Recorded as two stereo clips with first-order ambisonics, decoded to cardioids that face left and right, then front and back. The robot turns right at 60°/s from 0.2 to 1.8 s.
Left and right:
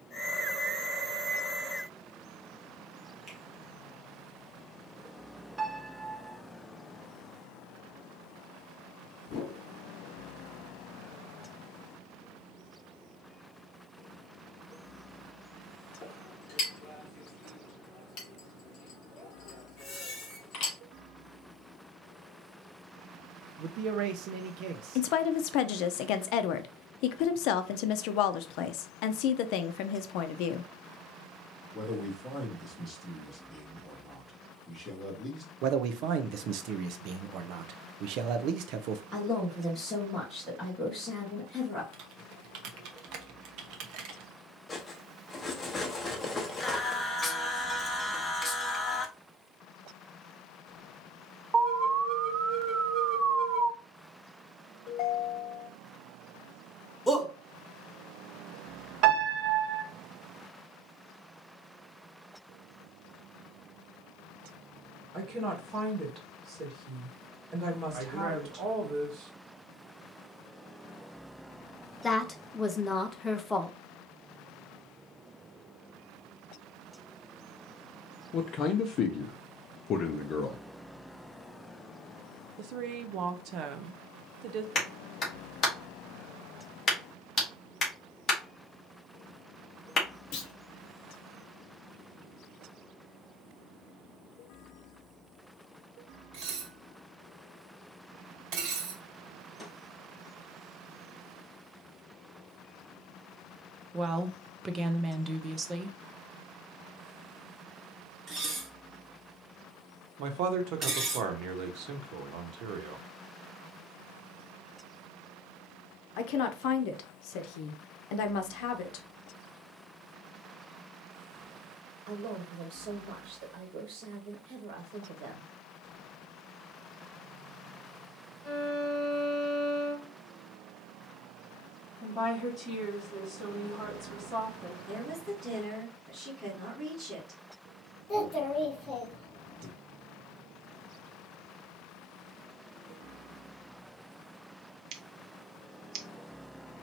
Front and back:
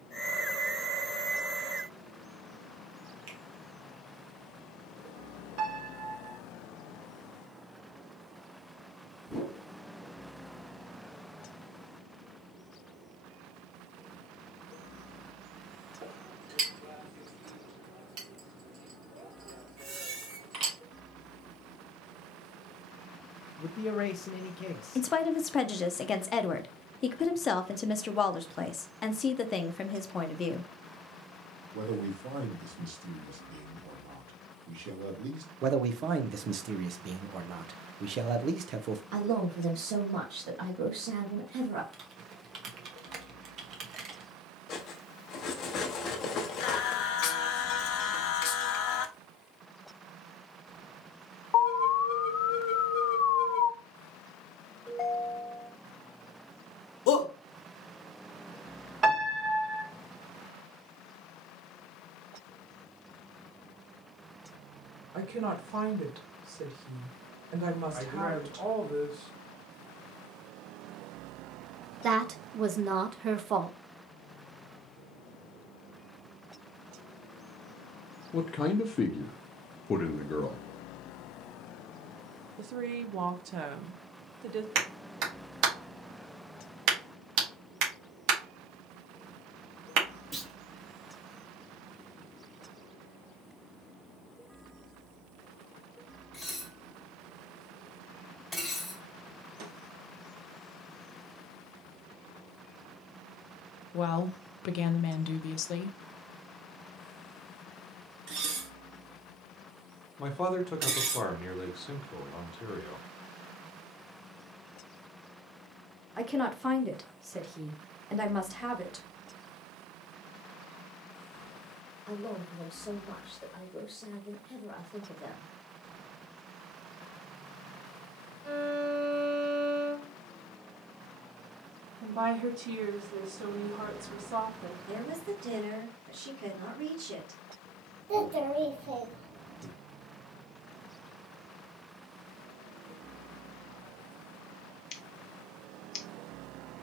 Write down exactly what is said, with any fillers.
Would be a race in any case. In spite of his prejudice against Edward, he could put himself into Mister Waller's place and see the thing from his point of view. Whether we find this mysterious being or not, we shall at least... Whether we find this mysterious being or not, we shall at least have... I long for them so much that I grow sad whenever I... I cannot find it, said he, and I must I have it. All this. That was not her fault. What kind of figure? Put in the girl. The three walked home. The dis- Well, began the man dubiously. My father took up a farm near Lake Simcoe in Ontario. I cannot find it, said he, and I must have it. I long for them so much that I grow sad whenever I think of them. And by her tears their stony hearts were softened. There was the dinner, but she could not reach it. The dirty thing.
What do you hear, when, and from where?
3.3 s a finger snap: 170° right, 1.6 m
5.6 s a piano: 165° right, 0.6 m
9.3 s a whoosh: 80° left, 1.0 m
16.0 s a clink: 130° left, 2 m
19.8 s a squeak: 150° left, 2.5 m
23.6 s a man speaking: 60° right, 0.5 m
24.9 s a woman speaking: 65° left, 0.6 m
31.7 s a man speaking: 175° left, 1.5 m
35.6 s a man speaking: 125° right, 0.7 m
39.1 s a man speaking: 175° left, 1.7 m
41.9 s typing on a keyboard: 125° right, 0.9 m
44.7 s cutlery clinking: 25° left, 0.8 m
46.6 s singing: 15° left, 0.7 m
51.5 s an alarm: 30° right, 0.6 m
54.9 s a ringtone: 60° left, 1.1 m
57.1 s a shout: 5° left, 1.1 m
59.0 s a piano: 115° right, 1.5 m
65.1 s a woman speaking: 155° right, 1.9 m
67.9 s a man speaking: 125° right, 1.4 m
72.0 s a woman speaking: 155° left, 0.6 m
78.3 s a man speaking: 55° left, 0.5 m
82.6 s a woman speaking: 130° right, 0.6 m
84.8 s a clap: 155° left, 1.7 m
90.3 s a clunk: 100° left, 0.9 m
96.3 s dishes clattering: 85° right, 1.8 m
99.6 s a snare drum: 175° right, 2 m
103.9 s a woman speaking: 20° right, 0.5 m
108.3 s dishes clattering: 155° right, 1.8 m
110.2 s a man speaking: 70° right, 1.1 m
116.2 s a woman speaking: 95° left, 0.8 m
122.1 s a man speaking: 85° right, 1.8 m
128.4 s a violin: 145° left, 1.8 m
132.0 s a woman speaking: 175° right, 2.5 m
134.9 s a woman speaking: 175° right, 2.5 m
138.1 s a child speaking: 165° left, 1.5 m
144.9 s scissors: 45° right, 0.8 m